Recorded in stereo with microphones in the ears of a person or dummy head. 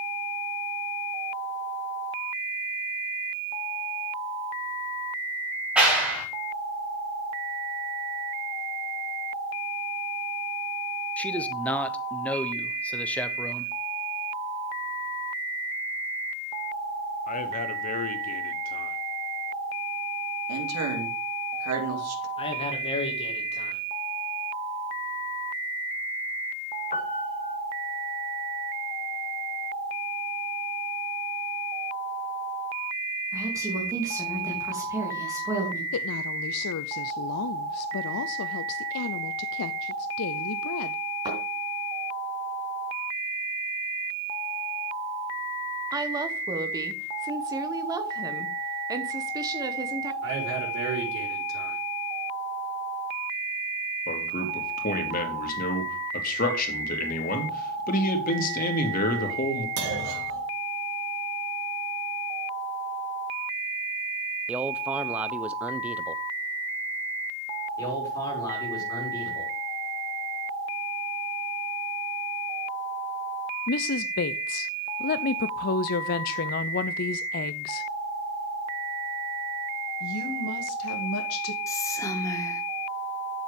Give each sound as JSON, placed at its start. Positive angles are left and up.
{"t": 5.8, "sound": "a clap", "side_deg": -5, "distance_m": 4.5}
{"t": 11.2, "sound": "a man speaking", "side_deg": 10, "distance_m": 1.0}
{"t": 17.3, "sound": "a man speaking", "side_deg": 40, "distance_m": 1.3}
{"t": 20.5, "sound": "a man speaking", "side_deg": -85, "distance_m": 3.0}
{"t": 22.4, "sound": "a man speaking", "side_deg": 30, "distance_m": 2.5}
{"t": 26.9, "sound": "a piano", "side_deg": 35, "distance_m": 1.1}
{"t": 33.3, "sound": "a woman speaking", "side_deg": -15, "distance_m": 3.0}
{"t": 35.9, "sound": "a woman speaking", "side_deg": 60, "distance_m": 0.5}
{"t": 41.2, "sound": "a thud", "side_deg": -20, "distance_m": 4.5}
{"t": 45.9, "sound": "a woman speaking", "side_deg": -15, "distance_m": 1.1}
{"t": 50.2, "sound": "a man speaking", "side_deg": -65, "distance_m": 5.0}
{"t": 54.1, "sound": "a man speaking", "side_deg": 55, "distance_m": 2.5}
{"t": 59.8, "sound": "a clunk", "side_deg": -75, "distance_m": 4.0}
{"t": 64.5, "sound": "a man speaking", "side_deg": -10, "distance_m": 0.7}
{"t": 67.8, "sound": "a man speaking", "side_deg": 15, "distance_m": 5.0}
{"t": 73.7, "sound": "a woman speaking", "side_deg": 35, "distance_m": 0.5}
{"t": 80.0, "sound": "a woman speaking", "side_deg": 70, "distance_m": 2.0}
{"t": 81.7, "sound": "whispering", "side_deg": 20, "distance_m": 2.0}